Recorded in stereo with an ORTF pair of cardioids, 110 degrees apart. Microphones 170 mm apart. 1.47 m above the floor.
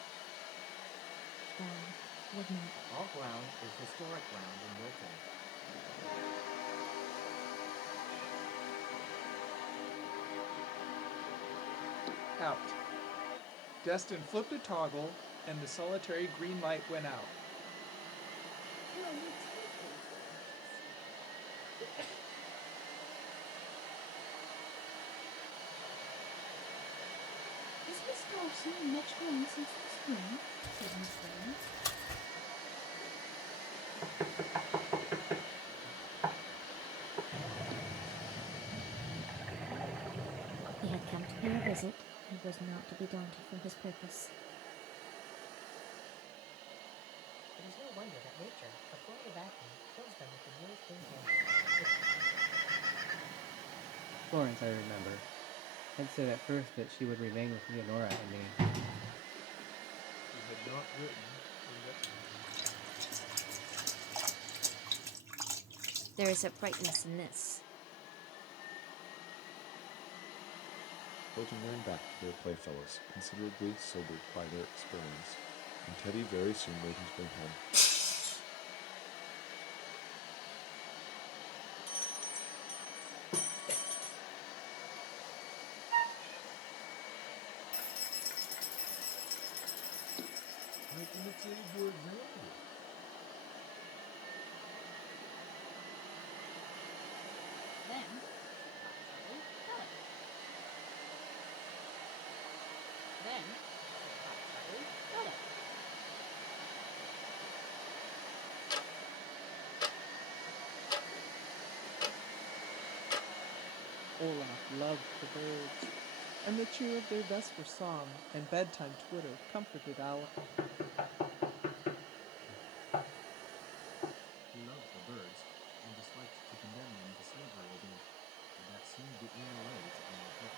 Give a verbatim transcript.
Ground, wood map. All ground is historic ground in Wilton. Out. Destin flipped a toggle, and the solitary green light went out. Is Miss Dawson much home since the spring? Said Miss Wayne. He had come to pay a visit, and was not to be daunted from his purpose. It is no wonder that nature, applying a vacuum, fills them with the nearest thing to Florence, I remember, had said at first that she would remain with Leonora and me. She had not written in There is a brightness in this. Wilton ran back to their playfellows, considerably sobered by their experience, and Teddy very soon made his way home. Making the Teddy do example. Then, possibly, tell it. Then, possibly, tell it. Olaf loved the birds, and the cheer of their vesper song and bedtime twitter comforted Alec. He loved the birds, and disliked to condemn them to slavery again, but that seemed the only way to end the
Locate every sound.
1.6 s a woman speaking: 40° left, 0.6 m
2.9 s a man speaking: 10° right, 1.6 m
5.6 s a bell: 65° left, 0.6 m
12.4 s a woman speaking: straight ahead, 1.2 m
18.9 s a woman speaking: 35° left, 1.9 m
21.8 s a sneeze: 30° right, 1.0 m
27.9 s a woman speaking: 40° left, 2.5 m
30.6 s sawing: 20° left, 2.5 m
34.0 s knocking: 15° right, 0.9 m
37.3 s breathing: 5° right, 0.5 m
40.8 s a woman speaking: 35° right, 0.6 m
47.6 s a man speaking: 10° right, 1.6 m
51.0 s a bird: 20° right, 0.9 m
54.3 s a man speaking: 50° right, 0.5 m
58.1 s a rattle: 30° right, 1.3 m
60.3 s a man speaking: 40° left, 0.6 m
62.0 s a splash: 15° right, 0.9 m
66.2 s a woman speaking: 60° right, 0.5 m
71.4 s a man speaking: 45° left, 0.7 m
77.7 s breaking glass: 45° left, 2.0 m
81.9 s a bell: 35° left, 1.7 m
85.9 s a flute: 45° right, 1.1 m
87.7 s keys jangling: 65° left, 1.2 m
90.9 s a man speaking: 65° left, 1.1 m
97.8 s a woman speaking: 35° left, 2.5 m
103.2 s a woman speaking: 30° right, 1.0 m
108.7 s ticking: 25° left, 0.8 m
114.2 s a woman speaking: 35° right, 0.6 m
120.4 s knocking: 40° left, 1.1 m
124.5 s a man speaking: 15° right, 1.9 m